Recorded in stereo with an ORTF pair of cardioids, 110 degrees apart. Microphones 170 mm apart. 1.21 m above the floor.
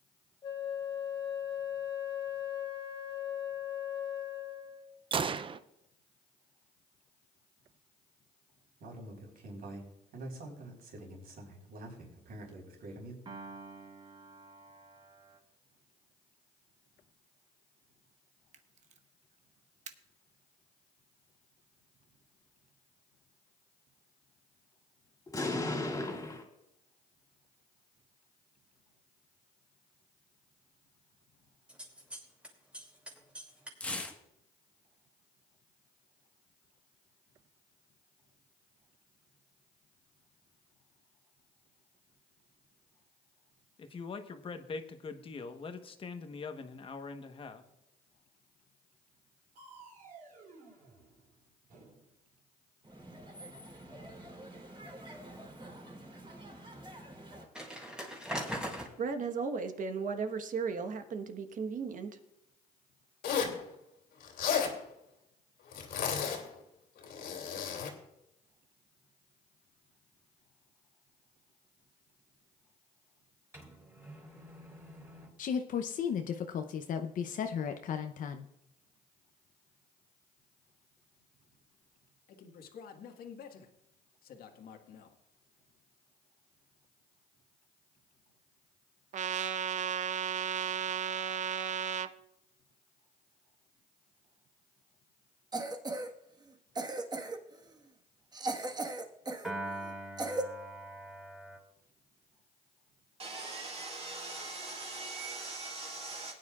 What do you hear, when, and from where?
0.4 s a flute: 30° left, 1.4 m
5.1 s a gunshot: 30° right, 0.5 m
8.8 s a man speaking: 65° right, 4.5 m
13.2 s a piano: 30° right, 1.3 m
18.5 s a camera shutter: 45° right, 0.8 m
25.3 s an explosion: 20° left, 3 m
31.7 s scissors: 5° right, 2.5 m
33.8 s tearing paper: 5° left, 1.4 m
43.8 s a man speaking: 30° left, 1.2 m
49.5 s crushing: 55° right, 4.5 m
52.8 s laughter: 30° right, 3.5 m
57.5 s crumpling: 5° right, 2.5 m
59.0 s a woman speaking: 50° right, 1.3 m
63.2 s a zipper: 70° left, 2.5 m
73.5 s a microwave: 15° right, 4 m
75.4 s a woman speaking: 50° left, 0.8 m
82.3 s a man speaking: 60° left, 1.7 m
89.1 s a trumpet: 45° right, 0.5 m
95.5 s a cough: 25° right, 1.5 m
99.4 s a piano: 5° right, 3.5 m
103.2 s sawing: 35° right, 2.5 m